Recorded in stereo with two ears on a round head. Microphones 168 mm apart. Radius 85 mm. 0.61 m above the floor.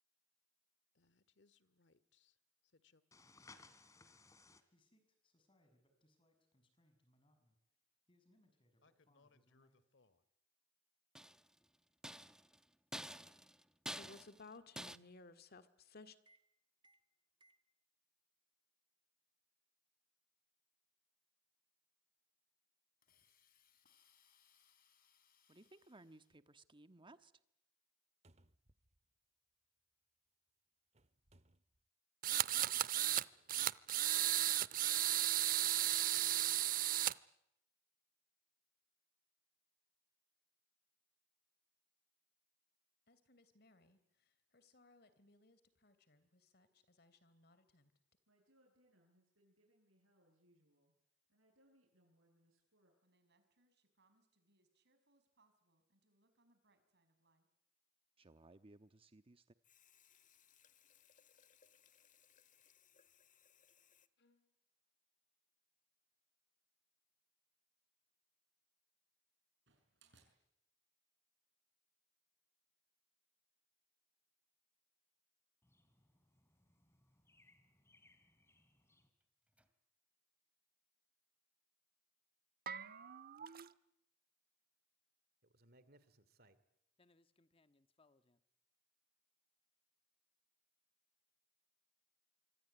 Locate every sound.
0.9 s a woman speaking: 65° left (ahead or behind), 1.5 m
3.1 s breathing: 15° left (ahead or behind), 2.0 m
4.7 s a man speaking: 25° left (ahead or behind), 6.5 m
8.8 s a man speaking: 75° left (ahead or behind), 2 m
11.2 s a rattle: 5° right (ahead or behind), 0.8 m
14.0 s a woman speaking: 55° left (ahead or behind), 1.9 m
16.2 s a microwave: 25° right (ahead or behind), 1.2 m
23.0 s a hiss: 55° left (ahead or behind), 4 m
25.5 s a woman speaking: 25° right (ahead or behind), 1.2 m
28.2 s a cupboard door: 35° right (ahead or behind), 0.8 m
32.2 s a drill: 45° right (ahead or behind), 0.6 m
43.1 s a woman speaking: 55° left (ahead or behind), 2.5 m
48.3 s a woman speaking: 80° right, 8.5 m
53.0 s a woman speaking: 65° right (ahead or behind), 5.5 m
58.2 s a man speaking: 30° right (ahead or behind), 0.7 m
59.6 s a running tap: 45° left (ahead or behind), 1.4 m
64.2 s a violin: 70° left (ahead or behind), 3.5 m
69.7 s a door slam: 65° right (ahead or behind), 6.5 m
75.6 s a bird: 15° left (ahead or behind), 4 m
79.2 s a microwave: 5° right (ahead or behind), 2.5 m
82.7 s a bell: 55° right (ahead or behind), 0.9 m
85.4 s a man speaking: 55° right (ahead or behind), 2.5 m
87.0 s a man speaking: 30° left (ahead or behind), 1.3 m